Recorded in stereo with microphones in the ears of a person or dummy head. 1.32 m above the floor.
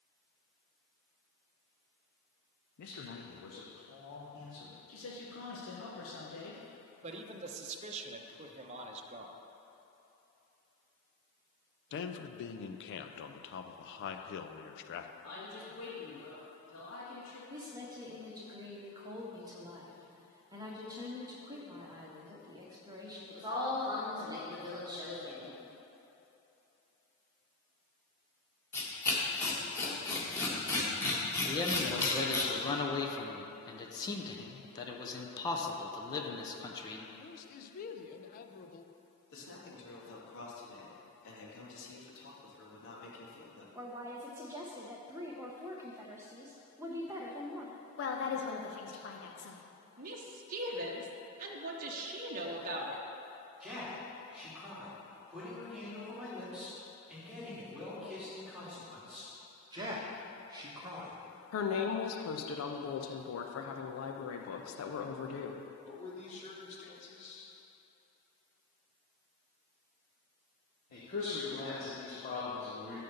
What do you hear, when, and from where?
2.8 s a man speaking: 55° left (ahead or behind), 0.7 m; by 4.8 s 75° left (ahead or behind), 2.5 m
4.9 s a man speaking: 70° left (ahead or behind), 1.4 m
7.0 s a man speaking: 35° right (ahead or behind), 0.8 m
11.9 s a man speaking: 65° left (ahead or behind), 0.7 m
15.2 s a woman speaking: 85° left, 2.5 m
17.5 s a woman speaking: 20° right (ahead or behind), 1.3 m
23.3 s a woman speaking: 20° right (ahead or behind), 1.6 m
28.7 s tearing paper: 15° left (ahead or behind), 1.7 m
31.4 s a man speaking: 20° left (ahead or behind), 0.7 m
37.2 s a man speaking: 50° left (ahead or behind), 0.8 m
39.3 s a man speaking: 70° left (ahead or behind), 2 m
43.8 s a woman speaking: 15° right (ahead or behind), 0.6 m
48.0 s a woman speaking: 65° left (ahead or behind), 1.1 m
50.0 s a woman speaking: 45° right (ahead or behind), 0.8 m
53.6 s a man speaking: centre (ahead or behind), 3 m
59.7 s a man speaking: 20° right (ahead or behind), 1.2 m
61.5 s a woman speaking: 85° left, 0.8 m
65.8 s a man speaking: 40° left (ahead or behind), 2.5 m
70.9 s a man speaking: 35° left (ahead or behind), 1.7 m